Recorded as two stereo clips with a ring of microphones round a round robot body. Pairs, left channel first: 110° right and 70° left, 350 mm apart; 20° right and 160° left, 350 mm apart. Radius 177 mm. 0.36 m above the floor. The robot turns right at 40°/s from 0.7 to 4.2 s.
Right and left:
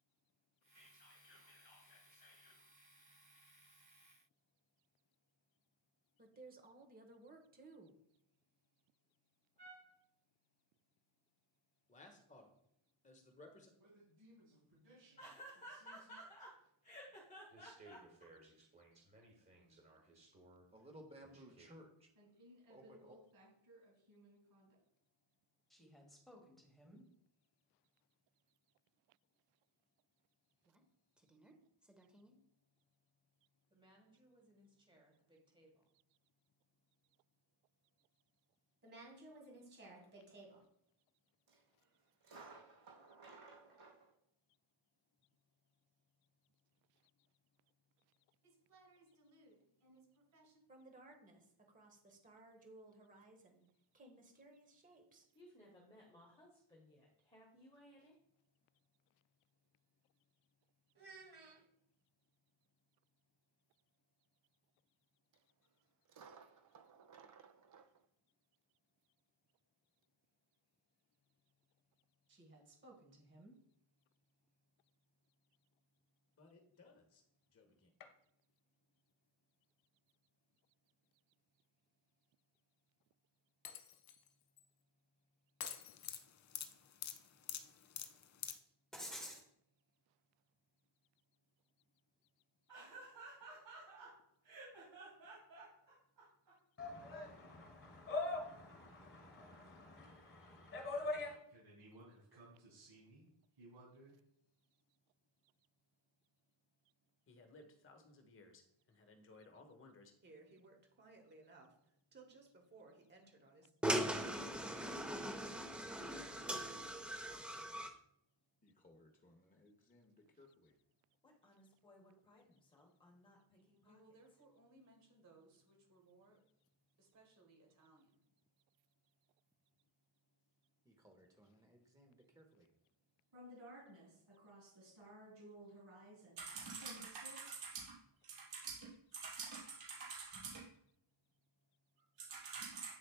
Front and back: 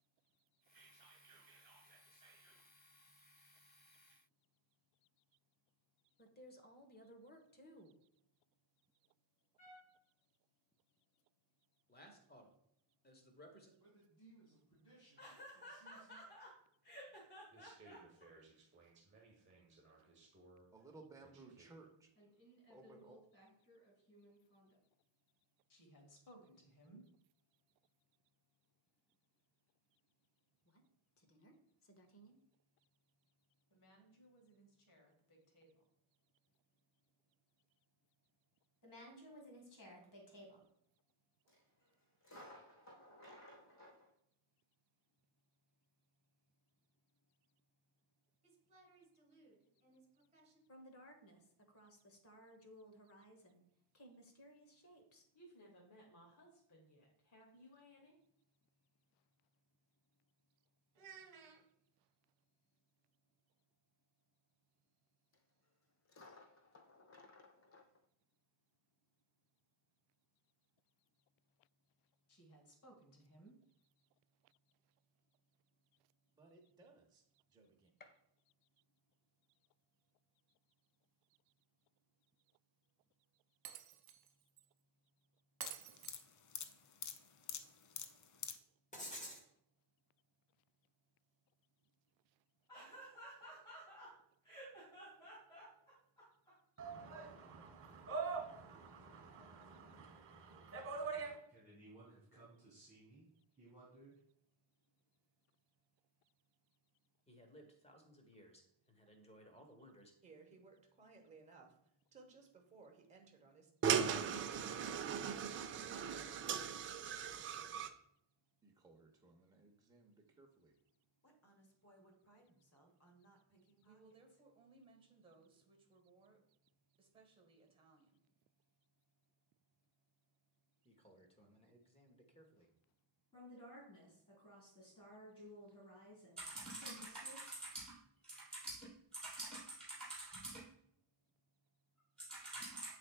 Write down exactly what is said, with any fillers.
But there's all the other work, too. Last autumn, as the representative... Where the demons of perdition... This state of affairs explains many things in our historic... A little bamboo educated. church. An inevitable factor of human conduct. She had spoken to him. What? To dinner? Said D'Artagnan. The manager was in his chair at the big table. The manager was in his chair at the big table. His flatteries delude, and his profession... From the darkness, across the star-jeweled horizon, came mysterious shapes. You've never met my husband yet, have you, Annie? Mama. She had spoken to him. But it does, Joe began. Anyone have come to see me, he wondered. He had lived thousands of years and had enjoyed all the wonders. Here he worked quietly enough, till just before he entered on his... He called her to him and examined it carefully. What honest boy would pride himself on not picking pockets? We will therefore only mention those which were more especially Italian. He called her to him and examined it carefully. From the darkness, across the star-jeweled horizon,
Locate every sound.
0.7 s whispering: 175° left, 2.5 m; by 2.7 s 110° right, 2.5 m
6.2 s a woman speaking: 20° left, 1.1 m
9.6 s a trumpet: 45° left, 3.5 m
11.9 s a man speaking: 60° right, 1.1 m
13.8 s a man speaking: 55° left, 3 m
15.2 s laughter: 60° right, 1.8 m
17.5 s a man speaking: 105° left, 1.6 m
20.7 s a man speaking: 95° left, 1.1 m
22.1 s a woman speaking: 35° left, 4 m
25.7 s a woman speaking: 25° right, 1.8 m
30.6 s a woman speaking: 20° right, 1.0 m
33.7 s a woman speaking: 5° right, 1.9 m
38.8 s a woman speaking: 10° left, 2.5 m
41.5 s a dropped coin: 35° left, 2.5 m
48.4 s a woman speaking: 90° left, 2.5 m
50.7 s a woman speaking: 10° left, 1.3 m
55.4 s a woman speaking: 40° right, 1.2 m
61.0 s a child speaking: 120° left, 1.2 m
65.3 s a dropped coin: 30° left, 0.7 m
72.3 s a woman speaking: 15° left, 1.8 m
76.3 s a man speaking: 130° right, 1.0 m
78.0 s a gunshot: 85° right, 0.7 m
83.7 s breaking glass: 160° right, 0.6 m
85.6 s dripping: 65° right, 0.6 m
88.9 s writing: 25° right, 1.5 m
92.7 s laughter: 55° left, 3 m
96.8 s a shout: 160° right, 1.5 m
101.5 s a man speaking: 75° left, 4 m
107.3 s a man speaking: 85° right, 1.0 m
110.2 s a woman speaking: 100° left, 1.3 m
113.8 s a drill: 150° left, 0.5 m
118.6 s a man speaking: 135° right, 0.8 m
121.2 s a woman speaking: 45° right, 1.7 m
123.9 s a woman speaking: 85° left, 1.9 m
130.8 s a man speaking: 10° left, 1.1 m
133.3 s a woman speaking: 50° left, 3.5 m
136.4 s typing on a keyboard: 65° left, 2.5 m